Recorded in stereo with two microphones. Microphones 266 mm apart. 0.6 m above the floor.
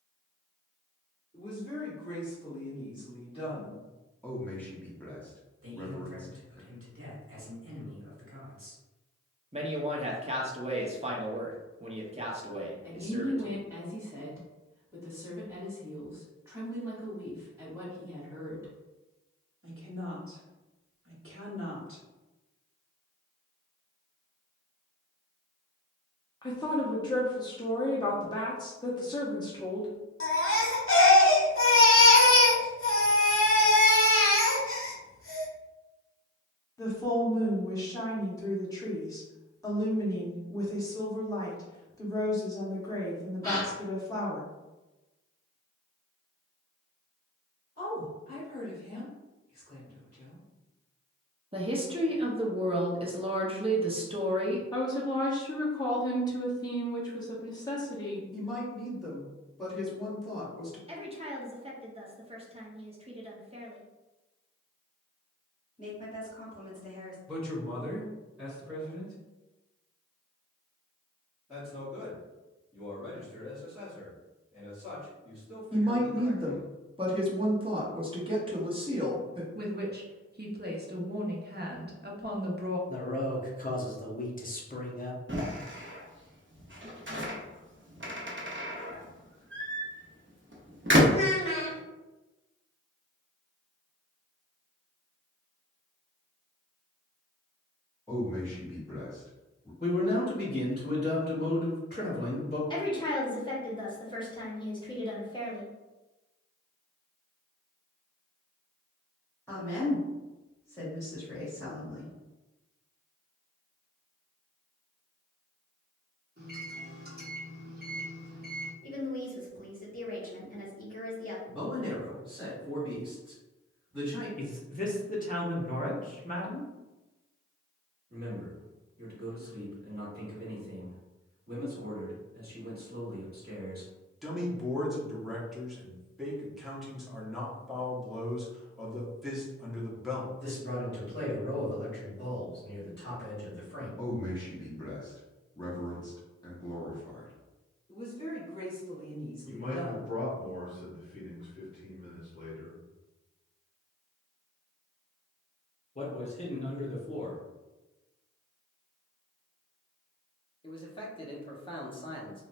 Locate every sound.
1.3 s a woman speaking: 20° left (ahead or behind), 1.3 m
4.2 s a man speaking: 5° left (ahead or behind), 0.7 m
5.6 s a man speaking: 55° right (ahead or behind), 1.3 m
9.5 s a man speaking: 25° right (ahead or behind), 0.6 m
12.8 s a woman speaking: 10° right (ahead or behind), 1.4 m
19.6 s a woman speaking: 55° right (ahead or behind), 1.0 m
26.4 s a woman speaking: 15° left (ahead or behind), 0.5 m
30.2 s a baby crying: 55° left (ahead or behind), 0.6 m
36.8 s a woman speaking: 10° left (ahead or behind), 1.0 m
43.4 s a gasp: 10° left (ahead or behind), 1.6 m
47.8 s a woman speaking: 35° left (ahead or behind), 1.5 m
51.5 s a woman speaking: 20° right (ahead or behind), 0.6 m
54.7 s a woman speaking: 15° left (ahead or behind), 0.6 m
58.3 s a woman speaking: centre (ahead or behind), 1.5 m
60.9 s a woman speaking: 20° right (ahead or behind), 0.6 m
65.8 s a woman speaking: 30° left (ahead or behind), 1.3 m
67.3 s a man speaking: 5° left (ahead or behind), 2.0 m
71.5 s a man speaking: 5° right (ahead or behind), 1.3 m
75.7 s a woman speaking: 20° right (ahead or behind), 0.9 m
79.5 s a woman speaking: 40° right (ahead or behind), 0.7 m
82.9 s a man speaking: 30° left (ahead or behind), 0.6 m
85.3 s a door slam: 45° right (ahead or behind), 0.7 m
91.1 s a child speaking: 25° left (ahead or behind), 0.8 m
98.1 s a man speaking: 15° left (ahead or behind), 1.7 m
99.8 s a man speaking: 35° left (ahead or behind), 1.9 m
102.7 s a woman speaking: 15° left (ahead or behind), 1.0 m
109.5 s a woman speaking: 10° left (ahead or behind), 2.0 m
116.4 s a microwave: 35° right (ahead or behind), 1.0 m
118.8 s a woman speaking: 30° left (ahead or behind), 0.9 m
121.5 s a man speaking: 5° right (ahead or behind), 1.7 m
124.4 s a man speaking: 30° left (ahead or behind), 0.7 m
128.1 s a man speaking: 35° right (ahead or behind), 1.0 m
134.2 s a man speaking: centre (ahead or behind), 0.9 m
140.4 s a man speaking: 40° left (ahead or behind), 1.3 m
144.0 s a man speaking: 15° left (ahead or behind), 0.7 m
147.9 s a woman speaking: 20° left (ahead or behind), 1.9 m
149.4 s a man speaking: 45° left (ahead or behind), 1.7 m
155.9 s a man speaking: 25° left (ahead or behind), 0.7 m
160.6 s a man speaking: 20° left (ahead or behind), 0.6 m